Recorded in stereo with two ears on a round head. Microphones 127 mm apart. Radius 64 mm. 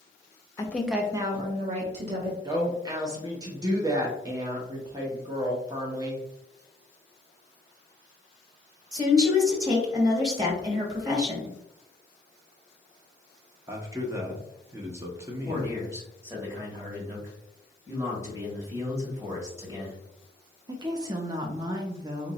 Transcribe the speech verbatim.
I think I've now earned the right to do it. Don't ask me to do that, Anne, replied the girl firmly. Soon she was to take another step in her profession. After that, it is up to me. Four years, said the kind-hearted Nook. You long to be in the fields and forests again. I guess he'll not mind, though.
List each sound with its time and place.
0.6 s a woman speaking: 20° left (ahead or behind), 0.5 m; by 2.4 s 55° right (ahead or behind), 1.3 m
2.5 s a woman speaking: 25° right (ahead or behind), 0.7 m
8.9 s a woman speaking: 25° right (ahead or behind), 1.2 m
13.7 s a man speaking: 20° right (ahead or behind), 0.7 m
15.5 s a man speaking: 25° right (ahead or behind), 1.6 m
20.7 s a woman speaking: 25° right (ahead or behind), 0.5 m